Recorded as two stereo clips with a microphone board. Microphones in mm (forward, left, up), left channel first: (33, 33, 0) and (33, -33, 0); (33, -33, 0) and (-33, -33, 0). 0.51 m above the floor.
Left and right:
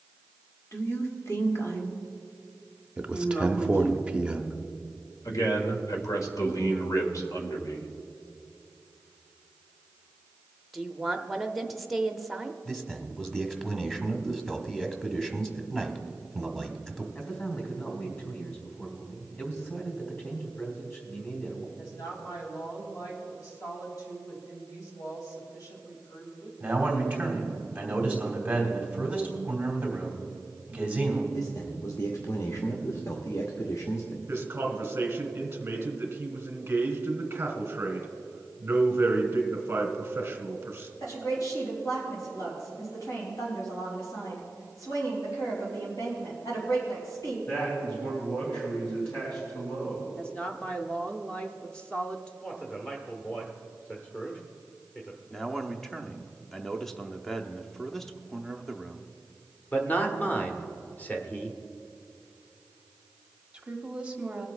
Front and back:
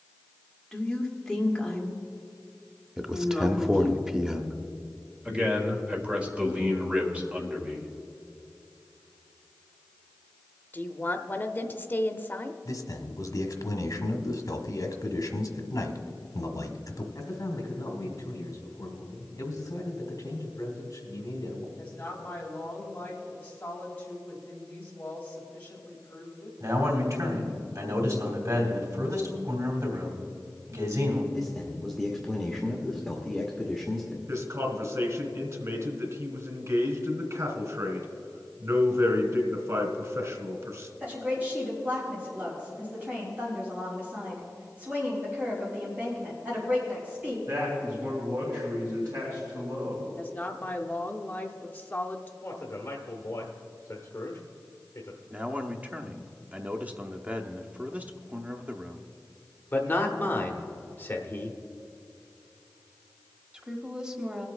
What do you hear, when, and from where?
0.7 s a woman speaking: 80° left, 1.6 m
3.0 s a man speaking: 120° right, 0.7 m
5.2 s a man speaking: 110° left, 1.7 m
10.7 s a woman speaking: 5° right, 0.7 m
12.7 s a man speaking: 5° left, 1.2 m
17.1 s a man speaking: 30° left, 4 m
21.8 s a woman speaking: 65° left, 3 m
26.6 s a man speaking: 160° right, 3 m
31.3 s a man speaking: 85° left, 1.1 m
34.3 s a man speaking: 145° right, 2 m
41.0 s a woman speaking: 115° left, 3.5 m
47.5 s a man speaking: 145° left, 3.5 m
50.2 s a woman speaking: 30° left, 0.7 m
52.4 s a man speaking: 30° left, 1.1 m
55.3 s a man speaking: 170° left, 0.7 m
59.7 s a man speaking: 40° left, 1.3 m
63.5 s a woman speaking: 125° right, 1.1 m